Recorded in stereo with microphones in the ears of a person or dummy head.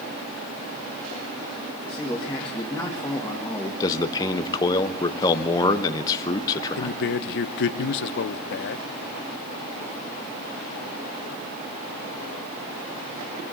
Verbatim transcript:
A single tax would not fall on all. Does the pain of toil repel more than its fruits attract? Can you bear to hear good news as well as bad?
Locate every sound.
1.8 s a man speaking: 10° left (ahead or behind), 1.7 m
3.8 s a man speaking: 20° left (ahead or behind), 0.8 m
6.8 s a man speaking: 60° left (ahead or behind), 0.6 m